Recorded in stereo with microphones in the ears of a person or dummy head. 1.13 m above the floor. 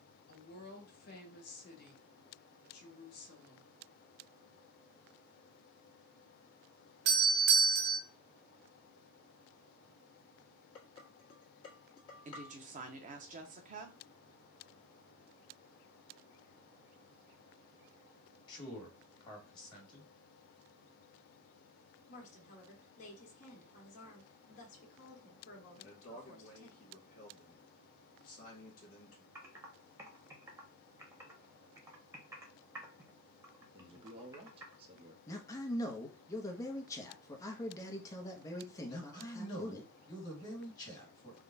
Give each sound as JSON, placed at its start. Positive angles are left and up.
{"t": 0.3, "sound": "a woman speaking", "side_deg": 55, "distance_m": 1.9}
{"t": 7.0, "sound": "a doorbell", "side_deg": -45, "distance_m": 0.7}
{"t": 10.8, "sound": "dishes clattering", "side_deg": 35, "distance_m": 1.6}
{"t": 12.2, "sound": "a woman speaking", "side_deg": -35, "distance_m": 0.7}
{"t": 18.5, "sound": "a man speaking", "side_deg": 25, "distance_m": 2.0}
{"t": 22.1, "sound": "a woman speaking", "side_deg": 45, "distance_m": 1.6}
{"t": 25.8, "sound": "a man speaking", "side_deg": 50, "distance_m": 1.3}
{"t": 29.4, "sound": "typing on a keyboard", "side_deg": -10, "distance_m": 0.8}
{"t": 33.7, "sound": "a man speaking", "side_deg": -25, "distance_m": 0.9}
{"t": 35.3, "sound": "a man speaking", "side_deg": 20, "distance_m": 0.9}
{"t": 38.9, "sound": "a man speaking", "side_deg": 25, "distance_m": 2.0}